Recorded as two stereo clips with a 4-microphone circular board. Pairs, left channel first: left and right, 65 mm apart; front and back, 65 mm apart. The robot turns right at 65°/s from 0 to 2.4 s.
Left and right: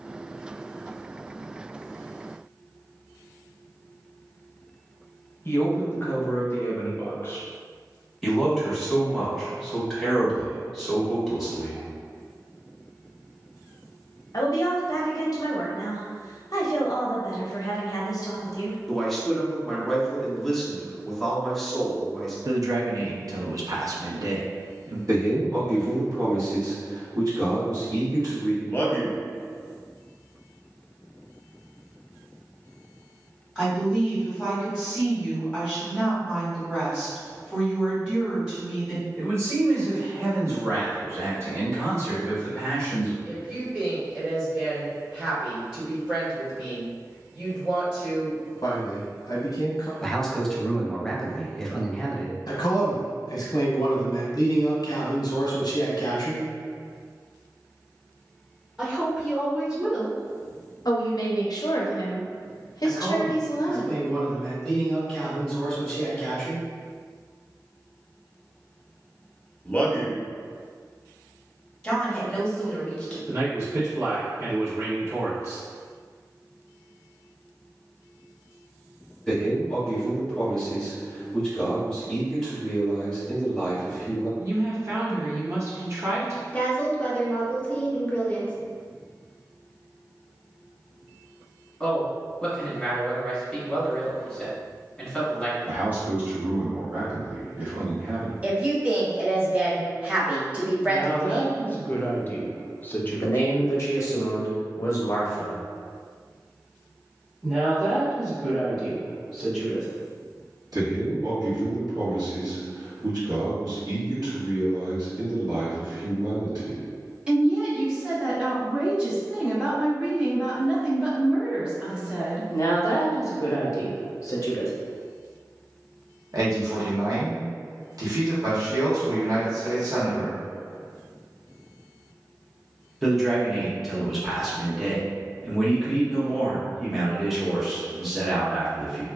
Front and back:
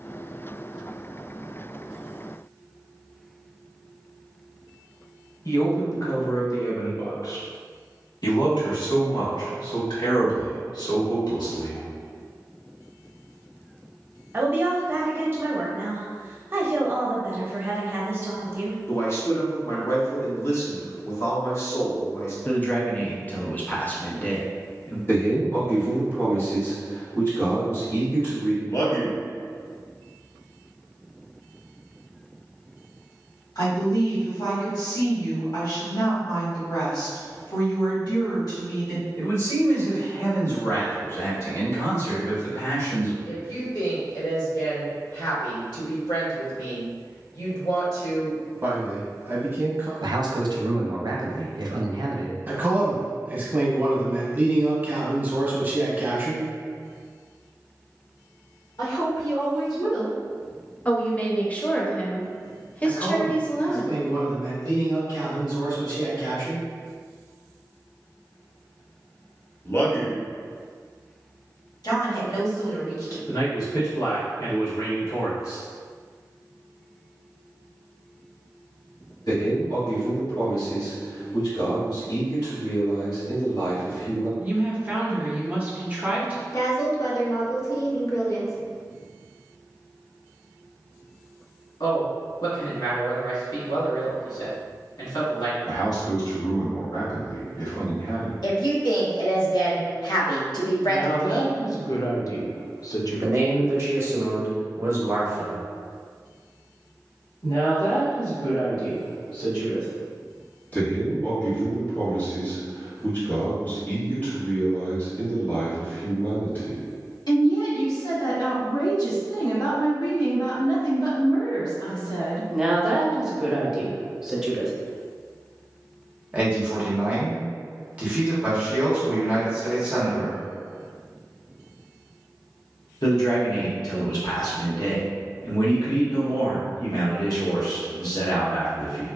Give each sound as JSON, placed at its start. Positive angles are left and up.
{"t": 5.5, "sound": "a man speaking", "azimuth_deg": 35, "distance_m": 0.7}
{"t": 8.2, "sound": "a man speaking", "azimuth_deg": 0, "distance_m": 1.3}
{"t": 14.3, "sound": "a woman speaking", "azimuth_deg": 120, "distance_m": 0.7}
{"t": 18.9, "sound": "a man speaking", "azimuth_deg": 5, "distance_m": 0.6}
{"t": 22.4, "sound": "a man speaking", "azimuth_deg": -65, "distance_m": 0.6}
{"t": 25.1, "sound": "a man speaking", "azimuth_deg": -55, "distance_m": 1.2}
{"t": 28.6, "sound": "a man speaking", "azimuth_deg": 30, "distance_m": 0.8}
{"t": 33.5, "sound": "a woman speaking", "azimuth_deg": -5, "distance_m": 1.9}
{"t": 39.2, "sound": "a man speaking", "azimuth_deg": -40, "distance_m": 1.9}
{"t": 43.2, "sound": "a woman speaking", "azimuth_deg": -15, "distance_m": 1.7}
{"t": 48.6, "sound": "a man speaking", "azimuth_deg": 120, "distance_m": 0.8}
{"t": 50.0, "sound": "a man speaking", "azimuth_deg": 175, "distance_m": 0.6}
{"t": 52.5, "sound": "a man speaking", "azimuth_deg": 115, "distance_m": 0.7}
{"t": 58.8, "sound": "a woman speaking", "azimuth_deg": -10, "distance_m": 1.4}
{"t": 60.9, "sound": "a woman speaking", "azimuth_deg": 70, "distance_m": 0.5}
{"t": 62.8, "sound": "a man speaking", "azimuth_deg": 0, "distance_m": 1.8}
{"t": 69.7, "sound": "a man speaking", "azimuth_deg": 30, "distance_m": 0.7}
{"t": 71.8, "sound": "a woman speaking", "azimuth_deg": 15, "distance_m": 1.0}
{"t": 73.3, "sound": "a man speaking", "azimuth_deg": -35, "distance_m": 1.3}
{"t": 79.3, "sound": "a man speaking", "azimuth_deg": 5, "distance_m": 1.8}
{"t": 84.4, "sound": "a woman speaking", "azimuth_deg": -120, "distance_m": 0.8}
{"t": 86.5, "sound": "a woman speaking", "azimuth_deg": 25, "distance_m": 0.7}
{"t": 91.8, "sound": "a man speaking", "azimuth_deg": 10, "distance_m": 1.5}
{"t": 95.7, "sound": "a man speaking", "azimuth_deg": -25, "distance_m": 1.4}
{"t": 98.4, "sound": "a woman speaking", "azimuth_deg": -15, "distance_m": 0.8}
{"t": 100.8, "sound": "a woman speaking", "azimuth_deg": 30, "distance_m": 0.5}
{"t": 103.2, "sound": "a man speaking", "azimuth_deg": 130, "distance_m": 0.7}
{"t": 107.4, "sound": "a woman speaking", "azimuth_deg": -5, "distance_m": 1.7}
{"t": 110.7, "sound": "a man speaking", "azimuth_deg": -65, "distance_m": 1.5}
{"t": 117.3, "sound": "a woman speaking", "azimuth_deg": -15, "distance_m": 0.9}
{"t": 122.5, "sound": "a woman speaking", "azimuth_deg": 100, "distance_m": 0.7}
{"t": 126.3, "sound": "a man speaking", "azimuth_deg": -115, "distance_m": 1.0}
{"t": 133.0, "sound": "a man speaking", "azimuth_deg": 0, "distance_m": 0.9}